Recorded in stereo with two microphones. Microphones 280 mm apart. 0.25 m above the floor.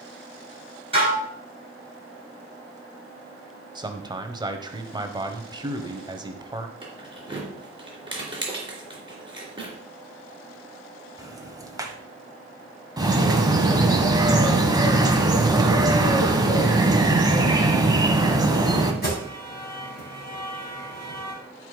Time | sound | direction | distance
0.9 | dishes clattering | 20° right (ahead or behind) | 3 m
3.8 | a man speaking | 15° right (ahead or behind) | 1.0 m
6.8 | keys jangling | 15° right (ahead or behind) | 3 m
11.2 | ticking | 10° right (ahead or behind) | 1.3 m
13.0 | a bird | 15° right (ahead or behind) | 1.2 m
19.0 | an alarm | 35° left (ahead or behind) | 3 m